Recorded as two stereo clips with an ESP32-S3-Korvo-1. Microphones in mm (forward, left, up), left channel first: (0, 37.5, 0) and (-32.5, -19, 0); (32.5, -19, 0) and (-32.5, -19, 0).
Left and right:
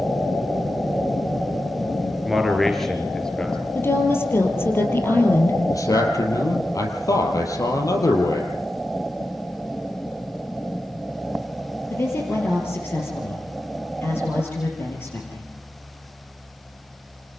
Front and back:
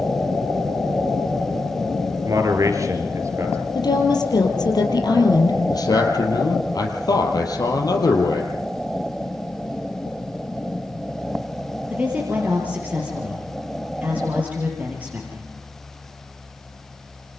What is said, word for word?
Moderation is better. The dome was built so that the island... This afternoon, I thought I saw another way. The visit went off successfully, as was to have been expected.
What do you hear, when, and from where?
2.2 s a man speaking: 150° left, 3.5 m; by 3.6 s 135° left, 4.5 m
3.8 s a woman speaking: 5° left, 4.5 m
5.7 s a man speaking: 20° left, 4.5 m
11.9 s a woman speaking: 115° left, 5 m